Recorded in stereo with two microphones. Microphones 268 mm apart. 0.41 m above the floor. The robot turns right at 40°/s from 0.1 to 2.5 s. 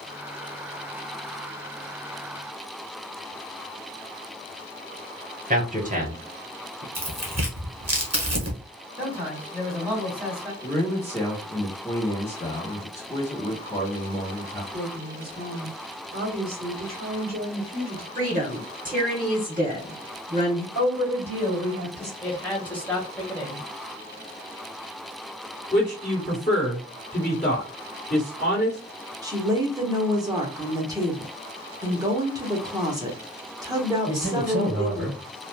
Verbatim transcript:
Chapter ten. Sometimes there was a mumbling satisfaction. The room itself from the twenty-one style with exquisite wood carving and modern calculating this morning. Obviously, we're trying to join the future. Freedom. Tyranny is dead. Run over the deal we have to, it had to stop picketing. Which do you prefer to be thought? Dishonest? She laid the Noah's Ark on the table and going to the closet, tugged out several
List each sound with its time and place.
5.5 s a man speaking: 30° right (ahead or behind), 1.1 m
7.0 s tearing paper: 70° right (ahead or behind), 1.1 m
9.0 s a man speaking: 5° right (ahead or behind), 1.7 m
10.6 s a man speaking: 10° left (ahead or behind), 0.9 m
14.7 s a woman speaking: 35° right (ahead or behind), 1.9 m
18.1 s a woman speaking: 30° right (ahead or behind), 1.5 m
20.8 s a woman speaking: 35° left (ahead or behind), 1.8 m
22.2 s a woman speaking: 5° left (ahead or behind), 1.4 m
25.7 s a man speaking: 40° left (ahead or behind), 1.8 m
29.2 s a woman speaking: 15° right (ahead or behind), 0.8 m
34.1 s a man speaking: 60° right (ahead or behind), 1.7 m